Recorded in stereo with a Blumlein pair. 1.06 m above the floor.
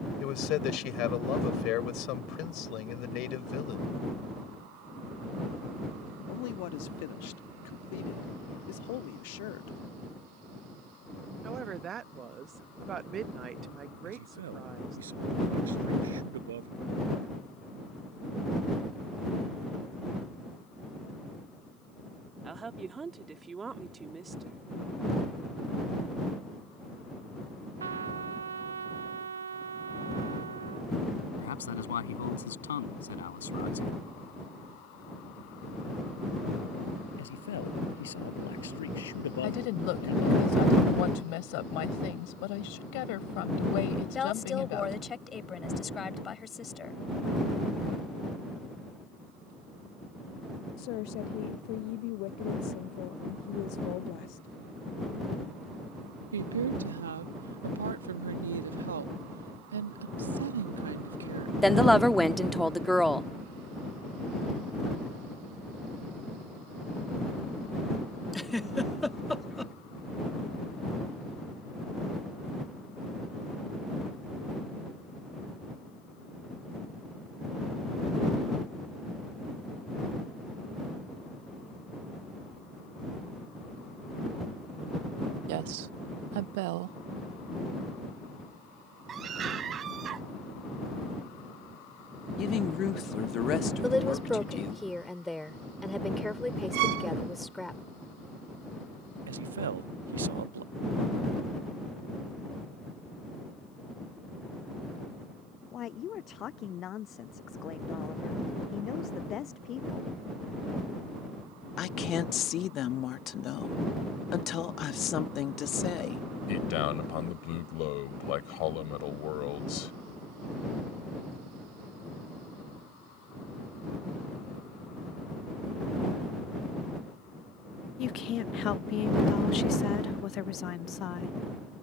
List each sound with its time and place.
0.2 s a man speaking: 40° left
6.3 s a man speaking: 50° left
11.4 s a woman speaking: 25° right
14.1 s a man speaking: 60° right
22.4 s a woman speaking: 15° right
27.8 s a trumpet: 70° right
31.4 s a man speaking: 65° left
37.2 s a man speaking: 60° left
39.4 s a woman speaking: 45° left
44.1 s a woman speaking: 20° left
50.8 s a woman speaking: 45° left
56.3 s a woman speaking: 65° right
61.6 s a woman speaking: straight ahead
68.3 s a giggle: 5° left
85.5 s a woman speaking: 50° right
89.1 s a scream: 25° right
92.4 s a woman speaking: 30° left
93.8 s a woman speaking: 5° left
96.7 s a violin: 45° right
99.3 s a man speaking: 65° right
105.7 s a woman speaking: 30° left
111.8 s a woman speaking: 30° left
116.5 s a man speaking: 45° left
128.0 s a woman speaking: 35° left